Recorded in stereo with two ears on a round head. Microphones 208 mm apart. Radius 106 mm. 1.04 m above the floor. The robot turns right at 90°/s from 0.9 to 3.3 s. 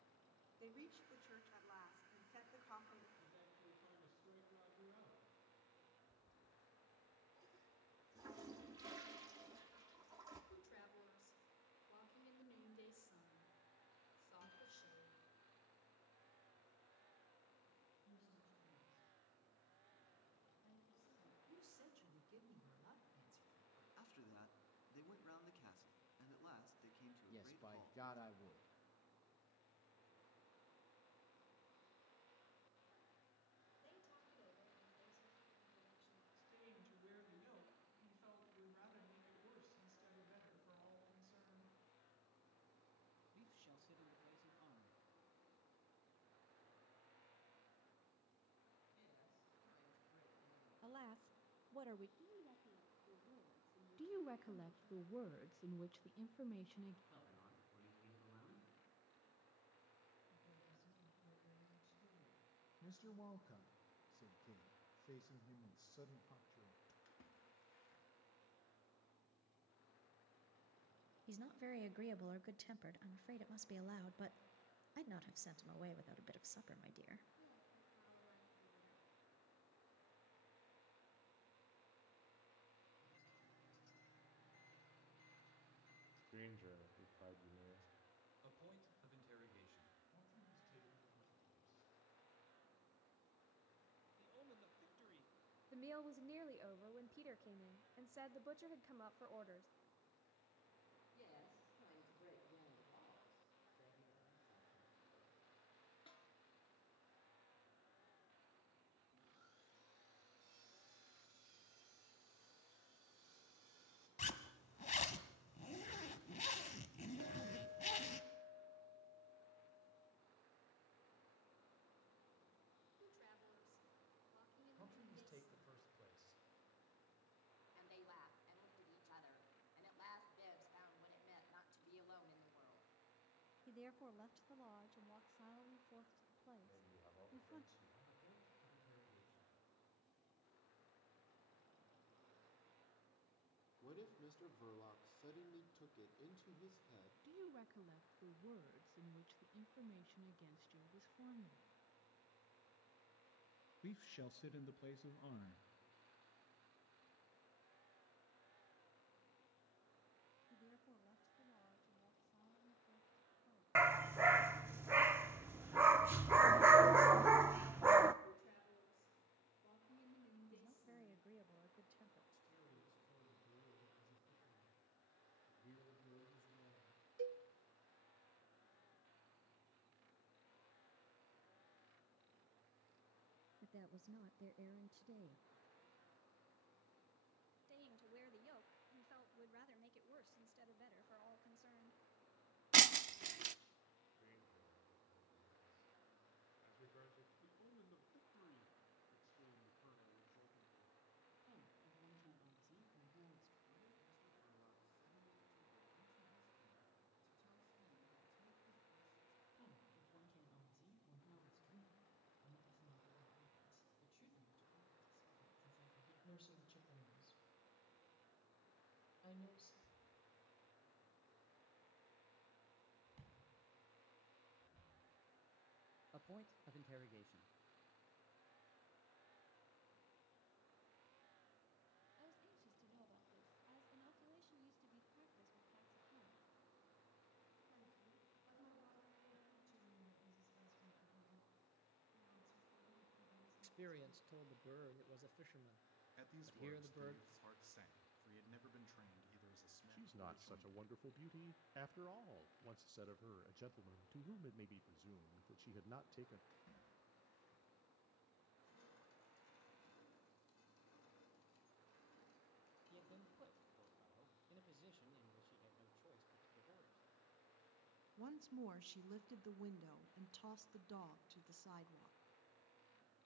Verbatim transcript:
They reached the church at last and set the coffin. Eventually find a stray throughout your own. Two travelers, walking in the noonday sun, sought the shade. You're such a beast. And you said, you said you would give me your love answer. After that, they went round the castle, and at last they came to a yes, great hall. Yes, by God I would. They talked it over, and they took the information. Staying to wear the yoke, he felt would rather make it worse instead of better for all concerned. Beef shall sit in the place of honor. Yes, I am great. Alas, what are we... Do you recollect the words in which the information... Algernon, will you leave the room? There isn't important to do. Mister Walcott, said Kate, facing him with sudden hot joy. He's not very agreeable or good-tempered. I'm afraid it must be allowed, but I'd not have sent him away without a bit of supper, my dear. Stranger, replied Eumaeus. A point of interrogation. Offer his table water, please. The omen of victory. The meal was nearly over when Peter came in and said the butcher had come up for orders. Yes, Priam's great young boss said he wanted something first. Humphreys take the first place. And they laughed and looked at each other, and at last Bibbs found what it meant not to be alone in the world. He therefore left the lodge and walked silently forth to the place. Then you have all in front of a point of interrogation. What if Mister Verloc suddenly took it into his head? Do you recollect the words in which the information against you was formulated? Beef shall sit in the place of honor. He therefore left the lodge and walked silently forth to the place. Two travelers, walking in the noonday sun. He's not very agreeable or good-tempered. Asterius told the brewer he was a fisherman. The weird word was wrong. But that was not their errand today. Staying to wear the yoke, he felt would rather make it worse instead of better for all concerned. Stranger, replied Eumaeus. As regards the, the omen of victory, exclaimed the colonel exultantly. Oh, if one can but take the words. What if Mister Verloc suddenly took it into his head to tell Steve to take his horses? Oh, if one can but take the words. I'm not listening to all arguments. The truth of which I have discovered since I began nursing the chickens. I know. A point of interrogation. I was anxious to know about this, as inoculation used to be practiced with packs of hens. Thank you, but my wife won't be doing what Missus Esmond commanded. The answer for you would be those... Experience told the bird it was a fisherman. At these but words, the, bird... the youth's heart sank, for he had never been trained either as a smith. She's not such a wonderful beauty, after all, once said of her a gentleman to whom it may be presumed that she had not taken... He had been put, poor fellow, in a position in which he had no choice but to give orders. Once more she lifted the window and tossed the dog to the sidewalk.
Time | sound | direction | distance
0.6 | a woman speaking | 160° right | 3 m
3.2 | a man speaking | 65° right (ahead or behind) | 4.5 m
6.1 | a toilet flushing | 15° right (ahead or behind) | 3 m
10.5 | a woman speaking | 60° left (ahead or behind) | 4 m
14.4 | a guitar | 75° left (ahead or behind) | 8.5 m
18.1 | a woman speaking | 75° left (ahead or behind) | 8 m
21.5 | a woman speaking | 65° right (ahead or behind) | 4 m
24.0 | a man speaking | 65° left (ahead or behind) | 1.7 m
27.3 | a man speaking | 15° left (ahead or behind) | 1.2 m
33.8 | a woman speaking | 25° left (ahead or behind) | 5.5 m
36.4 | a woman speaking | 65° right (ahead or behind) | 8 m
43.4 | a man speaking | 75° right (ahead or behind) | 1.5 m
48.9 | a woman speaking | 85° left | 6 m
50.8 | a woman speaking | 20° right (ahead or behind) | 0.6 m
52.2 | a woman speaking | 25° right (ahead or behind) | 2 m
54.0 | a woman speaking | centre (ahead or behind) | 0.7 m
57.1 | a man speaking | 5° left (ahead or behind) | 8.5 m
60.3 | a woman speaking | 50° left (ahead or behind) | 8.5 m
62.8 | a man speaking | 15° left (ahead or behind) | 1.4 m
67.0 | a splash | 60° left (ahead or behind) | 2.5 m
71.3 | a woman speaking | 45° right (ahead or behind) | 1.0 m
77.4 | a woman speaking | 65° left (ahead or behind) | 3.5 m
83.0 | a microwave | 70° left (ahead or behind) | 9.5 m
86.3 | a man speaking | 25° right (ahead or behind) | 1.5 m
88.4 | a man speaking | 55° right (ahead or behind) | 5 m
90.1 | a man speaking | 35° left (ahead or behind) | 8 m
94.2 | a man speaking | 30° right (ahead or behind) | 1.6 m
95.7 | a woman speaking | 15° right (ahead or behind) | 0.7 m
101.1 | a woman speaking | 40° left (ahead or behind) | 4 m
106.1 | a snare drum | 20° left (ahead or behind) | 2.5 m
109.1 | sawing | 60° right (ahead or behind) | 8 m
114.2 | a zipper | 30° left (ahead or behind) | 1.4 m
117.2 | a clink | 70° right (ahead or behind) | 3 m
123.0 | a woman speaking | 55° right (ahead or behind) | 3 m
124.8 | a man speaking | 20° right (ahead or behind) | 3.5 m
127.8 | a woman speaking | 80° left | 2.5 m
133.7 | a woman speaking | centre (ahead or behind) | 0.7 m
136.7 | a man speaking | 15° left (ahead or behind) | 4.5 m
138.1 | a man speaking | 75° left (ahead or behind) | 4 m
143.8 | a man speaking | 20° left (ahead or behind) | 2 m
147.2 | a woman speaking | 55° right (ahead or behind) | 0.8 m
153.8 | a man speaking | 50° left (ahead or behind) | 0.7 m
160.5 | a woman speaking | 15° left (ahead or behind) | 1.8 m
163.8 | a dog barking | 10° right (ahead or behind) | 0.8 m
168.2 | a woman speaking | 40° left (ahead or behind) | 3 m
170.5 | a woman speaking | 5° right (ahead or behind) | 1.1 m
172.3 | a man speaking | 35° left (ahead or behind) | 7.5 m
177.2 | a cowbell | 65° right (ahead or behind) | 1.2 m
183.6 | a woman speaking | 45° right (ahead or behind) | 0.6 m
187.7 | a woman speaking | 45° right (ahead or behind) | 1.4 m
192.7 | breaking glass | 35° right (ahead or behind) | 0.6 m
194.2 | a man speaking | 35° left (ahead or behind) | 3 m
197.4 | a man speaking | 55° left (ahead or behind) | 1.5 m
201.4 | a woman speaking | 30° right (ahead or behind) | 2.5 m
203.7 | a man speaking | 90° right | 10 m
209.5 | a woman speaking | 25° left (ahead or behind) | 4.5 m
216.2 | a woman speaking | 25° left (ahead or behind) | 4 m
219.8 | a thud | 30° right (ahead or behind) | 4 m
226.1 | a man speaking | 10° right (ahead or behind) | 0.6 m
232.2 | a woman speaking | 30° right (ahead or behind) | 2 m
237.7 | a woman speaking | 55° right (ahead or behind) | 6.5 m
243.6 | a man speaking | 40° right (ahead or behind) | 1.0 m
246.2 | a man speaking | 60° right (ahead or behind) | 2.0 m
249.9 | a man speaking | 15° right (ahead or behind) | 0.6 m
256.5 | a splash | 55° left (ahead or behind) | 7.5 m
258.4 | crushing | 65° left (ahead or behind) | 4.5 m
262.9 | a man speaking | 25° right (ahead or behind) | 1.8 m
268.2 | a woman speaking | 80° right | 1.0 m